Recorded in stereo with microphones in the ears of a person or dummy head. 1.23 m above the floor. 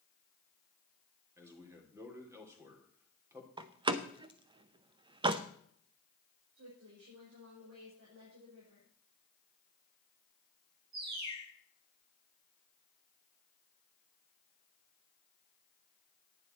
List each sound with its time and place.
1.4 s a man speaking: 20° right (ahead or behind), 3 m
3.6 s a door slam: 20° right (ahead or behind), 0.6 m
6.5 s a woman speaking: 70° right (ahead or behind), 5 m
10.9 s a bird: 60° right (ahead or behind), 6 m